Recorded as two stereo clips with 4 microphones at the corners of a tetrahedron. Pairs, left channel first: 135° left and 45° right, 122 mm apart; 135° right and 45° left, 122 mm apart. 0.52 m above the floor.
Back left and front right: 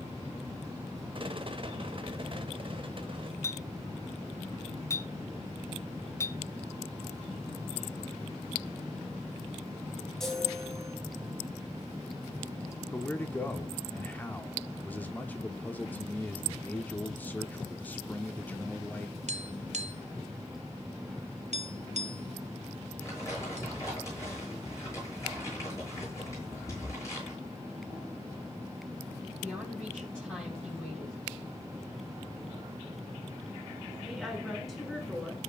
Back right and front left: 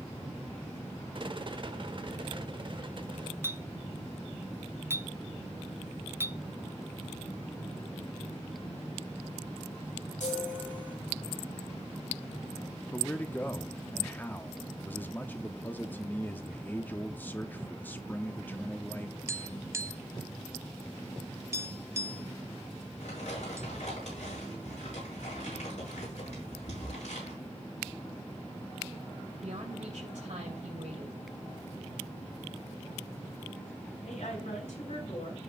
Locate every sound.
1.1 s a rattle: straight ahead, 0.8 m
3.4 s a clink: 100° left, 0.6 m
10.2 s a chime: 140° right, 3 m
12.9 s a man speaking: straight behind, 0.9 m
19.3 s tapping: 25° right, 0.6 m
23.0 s crumpling: 160° right, 8 m
29.4 s a woman speaking: 55° left, 4 m
34.0 s a woman speaking: 135° right, 5 m